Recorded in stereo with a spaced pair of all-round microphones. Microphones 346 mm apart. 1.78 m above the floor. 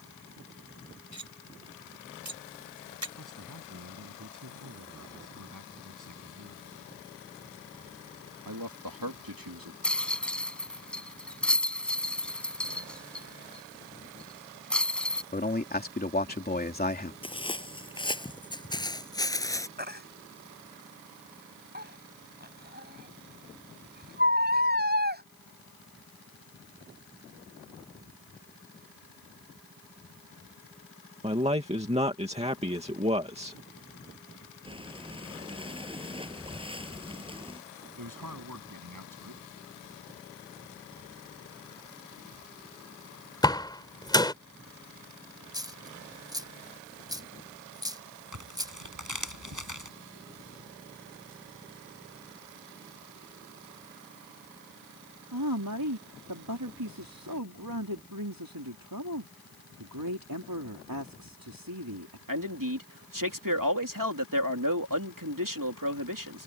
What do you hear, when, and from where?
1.1 s cutlery clinking: 55° right (ahead or behind)
3.1 s a man speaking: 60° right (ahead or behind)
8.4 s a man speaking: 75° right (ahead or behind)
9.8 s a rattle: 5° left (ahead or behind)
15.3 s a man speaking: 25° left (ahead or behind)
17.2 s footsteps: 15° left (ahead or behind); by 19.7 s 10° left (ahead or behind)
19.8 s a baby crying: 30° right (ahead or behind)
31.2 s a man speaking: 20° right (ahead or behind)
34.6 s breathing: 15° right (ahead or behind)
38.0 s a man speaking: 65° right (ahead or behind)
43.4 s a door slam: 10° left (ahead or behind)
45.5 s a dropped coin: 10° right (ahead or behind)
48.3 s tearing paper: 60° right (ahead or behind)
55.3 s a woman speaking: 85° right
62.3 s a man speaking: 65° right (ahead or behind)